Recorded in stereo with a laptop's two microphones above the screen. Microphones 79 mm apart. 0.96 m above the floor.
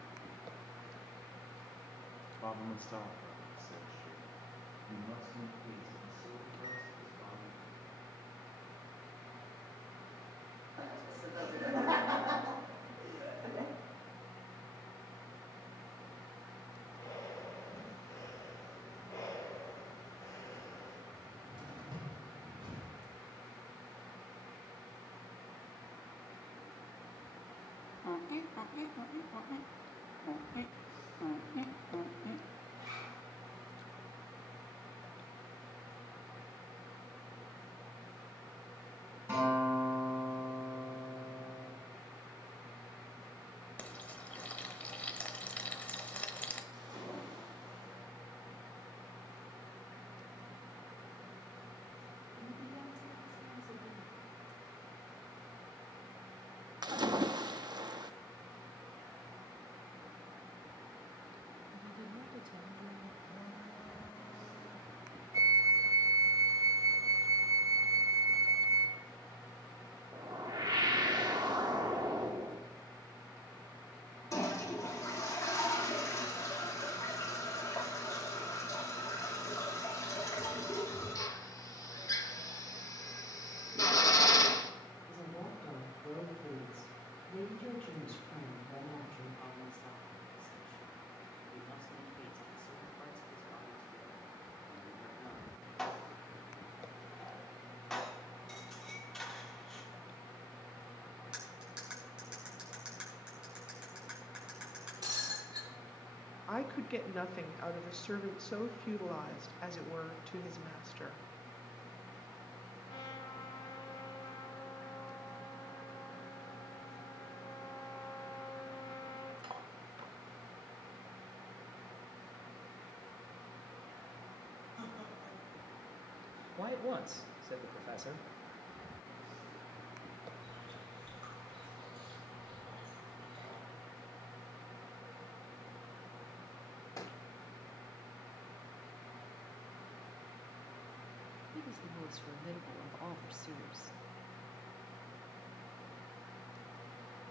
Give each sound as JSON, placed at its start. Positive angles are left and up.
{"t": 2.4, "sound": "a man speaking", "side_deg": 35, "distance_m": 1.0}
{"t": 6.5, "sound": "a microwave", "side_deg": -80, "distance_m": 1.2}
{"t": 10.8, "sound": "laughter", "side_deg": -50, "distance_m": 2.0}
{"t": 16.9, "sound": "breathing", "side_deg": 45, "distance_m": 2.0}
{"t": 21.1, "sound": "a cupboard door", "side_deg": -85, "distance_m": 7.5}
{"t": 28.0, "sound": "a squeak", "side_deg": 35, "distance_m": 0.7}
{"t": 32.7, "sound": "a zipper", "side_deg": -45, "distance_m": 8.0}
{"t": 39.3, "sound": "a guitar", "side_deg": -30, "distance_m": 7.5}
{"t": 43.8, "sound": "frying", "side_deg": 20, "distance_m": 0.9}
{"t": 46.7, "sound": "a splash", "side_deg": -60, "distance_m": 7.0}
{"t": 52.4, "sound": "a woman speaking", "side_deg": -60, "distance_m": 2.5}
{"t": 56.8, "sound": "a splash", "side_deg": -60, "distance_m": 0.5}
{"t": 61.7, "sound": "a woman speaking", "side_deg": -70, "distance_m": 1.4}
{"t": 63.2, "sound": "a phone buzzing", "side_deg": 80, "distance_m": 1.8}
{"t": 65.3, "sound": "a flute", "side_deg": -45, "distance_m": 0.7}
{"t": 70.1, "sound": "a whoosh", "side_deg": -55, "distance_m": 1.1}
{"t": 74.3, "sound": "a toilet flushing", "side_deg": 40, "distance_m": 2.5}
{"t": 81.2, "sound": "a drill", "side_deg": 45, "distance_m": 0.9}
{"t": 85.1, "sound": "a woman speaking", "side_deg": 15, "distance_m": 2.5}
{"t": 89.4, "sound": "a man speaking", "side_deg": 15, "distance_m": 2.0}
{"t": 95.8, "sound": "dishes clattering", "side_deg": 5, "distance_m": 1.5}
{"t": 101.3, "sound": "cutlery clinking", "side_deg": -15, "distance_m": 6.0}
{"t": 105.0, "sound": "breaking glass", "side_deg": -55, "distance_m": 6.5}
{"t": 106.5, "sound": "a woman speaking", "side_deg": 10, "distance_m": 0.7}
{"t": 112.9, "sound": "a trumpet", "side_deg": 70, "distance_m": 1.9}
{"t": 119.4, "sound": "cutlery clinking", "side_deg": -85, "distance_m": 0.6}
{"t": 124.8, "sound": "laughter", "side_deg": -65, "distance_m": 5.0}
{"t": 126.6, "sound": "a man speaking", "side_deg": -55, "distance_m": 1.1}
{"t": 130.4, "sound": "chewing", "side_deg": -90, "distance_m": 6.5}
{"t": 137.0, "sound": "a thud", "side_deg": 45, "distance_m": 0.9}
{"t": 141.5, "sound": "a woman speaking", "side_deg": -15, "distance_m": 1.2}